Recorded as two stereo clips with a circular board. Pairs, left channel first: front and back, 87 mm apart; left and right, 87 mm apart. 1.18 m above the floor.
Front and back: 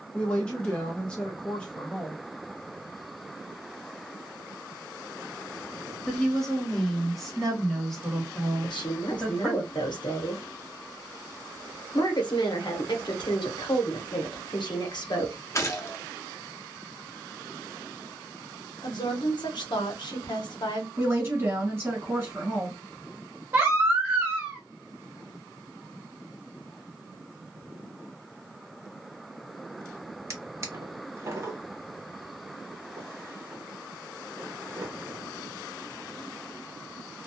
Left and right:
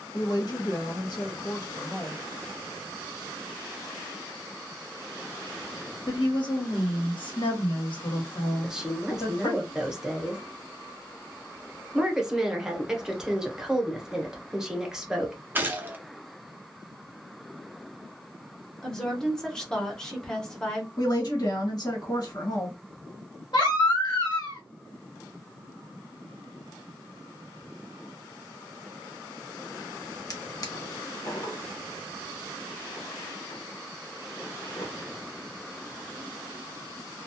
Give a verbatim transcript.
地位之巅，我们 set a course for home. But he was a lean, snub-nosed little fellow. She must know of those days. Margaret's manner had an extra tinge of coldness in it when she next spoke. Absorbed in such thought, she passed five... We laid you down and set a course for home.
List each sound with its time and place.
0.1 s a woman speaking: 75° left, 0.8 m
6.1 s a woman speaking: 85° left, 1.2 m
8.6 s a woman speaking: 10° right, 1.0 m
15.6 s a gunshot: 35° right, 0.6 m
18.8 s a woman speaking: 10° left, 1.0 m
21.0 s a woman speaking: 125° left, 1.4 m
23.5 s a baby crying: 120° left, 1.1 m
30.3 s a drawer: 130° left, 0.8 m